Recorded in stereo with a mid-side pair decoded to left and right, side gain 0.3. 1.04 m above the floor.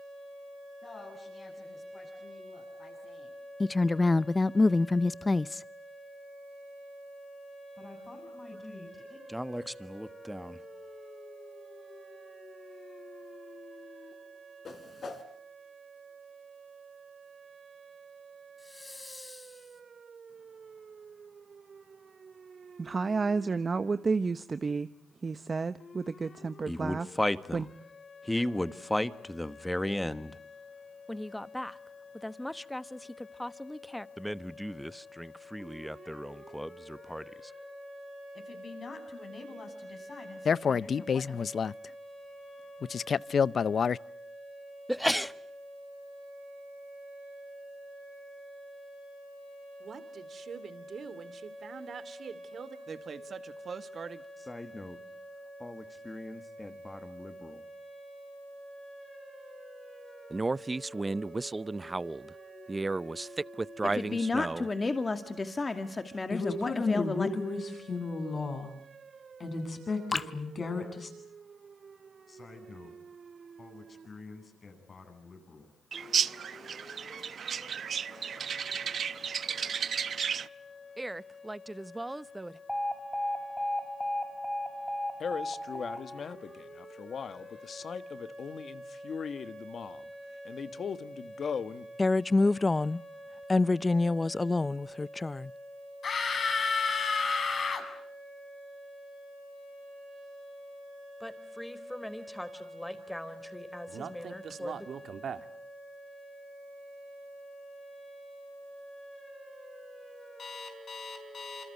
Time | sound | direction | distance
0.8 | a woman speaking | 45° left | 10 m
3.6 | a woman speaking | 30° left | 0.5 m
7.8 | a woman speaking | 25° left | 8 m
9.3 | a man speaking | straight ahead | 1.5 m
14.7 | a whoosh | 65° left | 3.5 m
18.6 | a hiss | 30° left | 4.5 m
22.8 | a woman speaking | 40° right | 1.0 m
26.7 | a man speaking | 15° left | 1.7 m
31.1 | a woman speaking | 15° left | 1.3 m
34.2 | a man speaking | straight ahead | 1.0 m
38.4 | a woman speaking | 60° left | 9 m
40.5 | a man speaking | 65° left | 0.6 m
44.9 | a sneeze | 5° left | 1.3 m
49.8 | a woman speaking | 65° right | 3 m
52.9 | a woman speaking | 55° right | 1.9 m
54.4 | a man speaking | 25° left | 2 m
60.3 | a man speaking | 25° right | 0.5 m
63.8 | a woman speaking | 40° left | 2 m
66.3 | a woman speaking | 55° left | 10 m
70.1 | dripping | 40° left | 1.3 m
72.3 | a man speaking | 55° left | 9.5 m
75.9 | a bird | 65° right | 0.7 m
81.0 | a woman speaking | 15° right | 0.9 m
82.7 | an alarm | 10° left | 5.5 m
85.2 | a man speaking | 65° left | 1.5 m
92.0 | a woman speaking | 30° left | 0.5 m
96.0 | a scream | 65° left | 8 m
101.2 | a woman speaking | 10° left | 4.5 m
103.9 | a man speaking | 70° right | 2 m
110.4 | an alarm clock | 65° left | 5.5 m